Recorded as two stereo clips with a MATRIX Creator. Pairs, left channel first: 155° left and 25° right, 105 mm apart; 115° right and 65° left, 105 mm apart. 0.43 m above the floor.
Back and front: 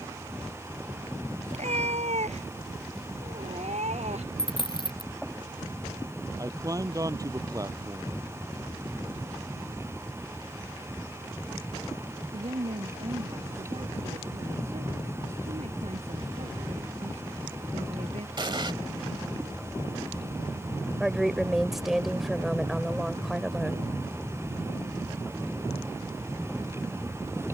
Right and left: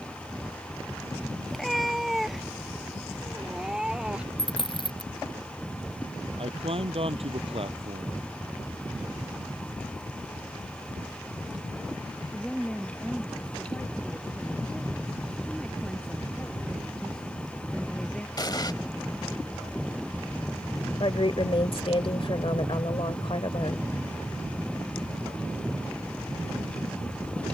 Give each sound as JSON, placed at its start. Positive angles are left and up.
{"t": 1.5, "sound": "a cat meowing", "azimuth_deg": -25}
{"t": 4.4, "sound": "a dropped coin", "azimuth_deg": -155}
{"t": 6.4, "sound": "a man speaking", "azimuth_deg": 35}
{"t": 12.2, "sound": "a woman speaking", "azimuth_deg": -30}
{"t": 18.4, "sound": "an explosion", "azimuth_deg": -65}
{"t": 21.0, "sound": "a woman speaking", "azimuth_deg": -110}